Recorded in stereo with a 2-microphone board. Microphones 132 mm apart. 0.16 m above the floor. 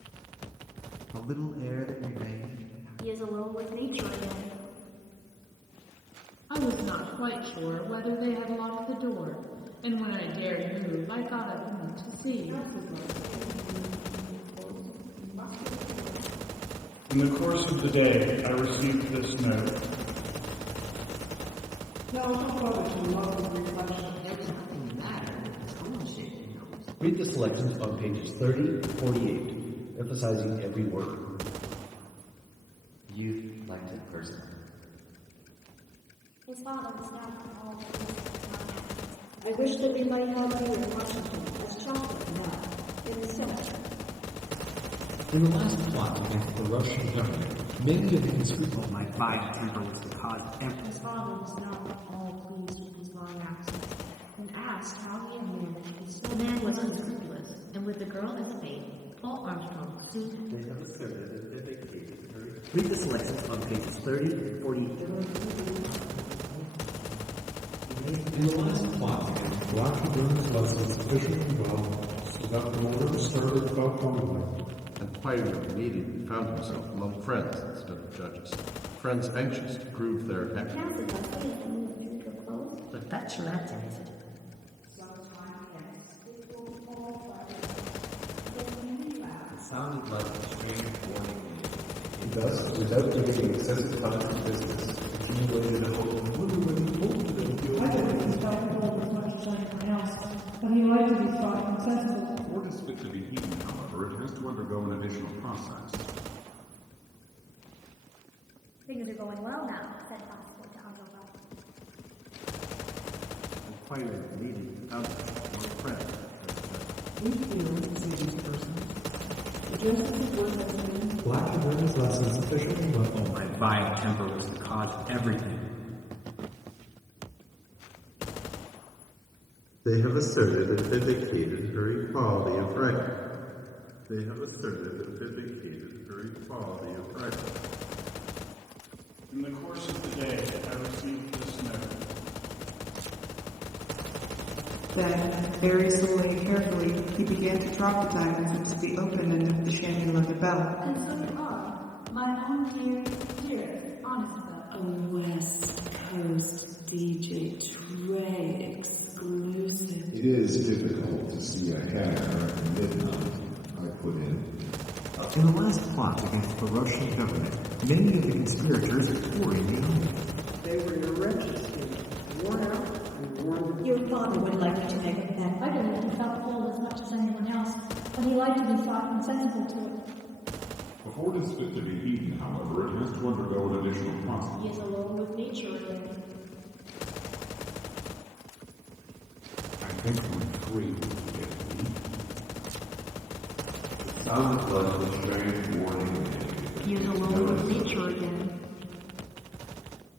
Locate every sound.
1.1 s a man speaking: 20° right (ahead or behind), 1.1 m
3.0 s a woman speaking: 15° right (ahead or behind), 1.2 m
6.5 s a woman speaking: 35° left (ahead or behind), 1.4 m
12.4 s a woman speaking: 65° right (ahead or behind), 5 m
17.1 s a man speaking: 45° left (ahead or behind), 2 m
22.1 s a woman speaking: 70° right (ahead or behind), 4.5 m
24.2 s a woman speaking: 30° right (ahead or behind), 1.9 m
27.0 s a man speaking: 5° right (ahead or behind), 3 m
33.1 s a man speaking: 35° right (ahead or behind), 2.5 m
36.5 s a woman speaking: 45° right (ahead or behind), 3 m
39.4 s a woman speaking: 40° left (ahead or behind), 1.4 m
45.3 s a man speaking: 40° right (ahead or behind), 1.9 m
48.8 s a man speaking: 20° left (ahead or behind), 1.1 m
50.8 s a woman speaking: 30° right (ahead or behind), 1.9 m
56.3 s a woman speaking: 10° left (ahead or behind), 2.0 m
60.5 s a man speaking: 15° right (ahead or behind), 3 m
62.7 s a man speaking: 20° left (ahead or behind), 1.4 m
65.0 s a man speaking: 65° right (ahead or behind), 4.5 m
68.3 s a man speaking: 60° right (ahead or behind), 4 m
69.7 s a man speaking: 60° right (ahead or behind), 3 m
75.0 s a man speaking: centre (ahead or behind), 1.3 m
80.7 s a woman speaking: 15° right (ahead or behind), 3.5 m
82.9 s a man speaking: 5° left (ahead or behind), 1.6 m
84.8 s a woman speaking: 70° right (ahead or behind), 3.5 m
89.5 s a man speaking: 45° left (ahead or behind), 2 m
92.2 s a man speaking: 30° right (ahead or behind), 3.5 m
96.2 s a man speaking: 25° right (ahead or behind), 5 m
97.8 s a woman speaking: 70° right (ahead or behind), 2.5 m
102.3 s a man speaking: 30° right (ahead or behind), 1.5 m
108.9 s a woman speaking: 15° right (ahead or behind), 1.9 m
113.7 s a man speaking: 20° left (ahead or behind), 1.1 m
117.2 s a woman speaking: 45° right (ahead or behind), 2 m
121.2 s a man speaking: 35° left (ahead or behind), 1.9 m
123.1 s a man speaking: 15° right (ahead or behind), 1.7 m
129.8 s a man speaking: 25° left (ahead or behind), 1.5 m
134.1 s a man speaking: 20° right (ahead or behind), 1.9 m
139.3 s a man speaking: 5° left (ahead or behind), 5 m
144.9 s a woman speaking: 35° left (ahead or behind), 1.5 m
150.8 s a woman speaking: 35° left (ahead or behind), 1.8 m
154.7 s a woman speaking: 45° left (ahead or behind), 1.6 m
160.1 s a man speaking: 30° right (ahead or behind), 4 m
165.3 s a man speaking: 25° left (ahead or behind), 1.1 m
170.6 s a woman speaking: 30° left (ahead or behind), 2.5 m
173.8 s a woman speaking: 50° right (ahead or behind), 3 m
175.6 s a woman speaking: 45° right (ahead or behind), 5 m
181.0 s a man speaking: 45° right (ahead or behind), 3 m
184.6 s a woman speaking: 45° right (ahead or behind), 4 m
189.8 s a man speaking: 15° right (ahead or behind), 3.5 m
194.0 s a man speaking: 65° right (ahead or behind), 3 m
196.8 s a woman speaking: 10° left (ahead or behind), 1.1 m